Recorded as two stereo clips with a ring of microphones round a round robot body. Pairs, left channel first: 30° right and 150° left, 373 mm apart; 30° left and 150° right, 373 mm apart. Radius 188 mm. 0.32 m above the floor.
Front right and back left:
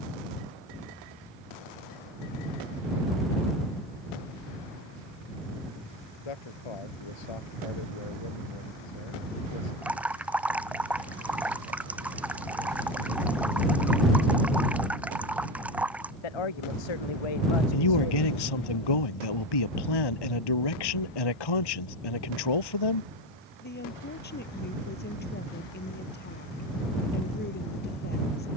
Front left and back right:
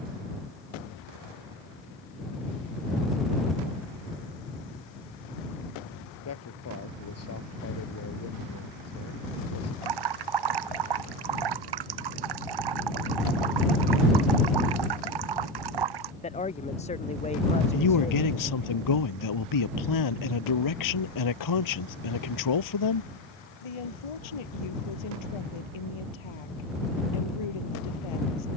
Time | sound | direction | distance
6.2 | a man speaking | 20° right | ?
9.8 | dripping | 125° right | ?
16.2 | a man speaking | 45° right | ?
17.7 | a man speaking | 10° right | ?
23.6 | a woman speaking | 35° left | ?